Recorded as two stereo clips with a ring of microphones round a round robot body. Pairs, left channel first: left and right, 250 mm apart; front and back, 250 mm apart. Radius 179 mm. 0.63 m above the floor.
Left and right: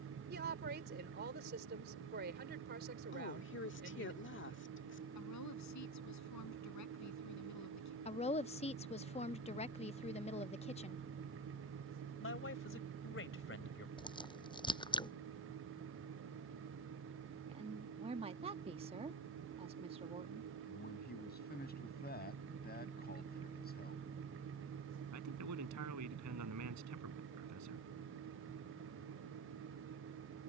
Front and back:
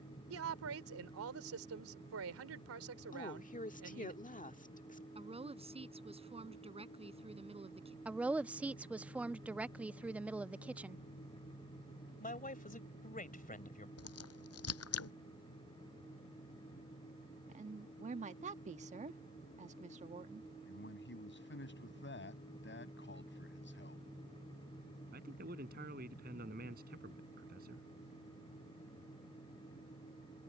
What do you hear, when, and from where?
0.3 s a woman speaking: 145° right
3.1 s a woman speaking: 55° left
5.2 s a woman speaking: 115° left
8.1 s a woman speaking: 105° left
12.2 s a man speaking: 55° left
14.0 s a crack: 20° left
17.5 s a woman speaking: 140° right
20.6 s a man speaking: 40° left
25.1 s a man speaking: 115° right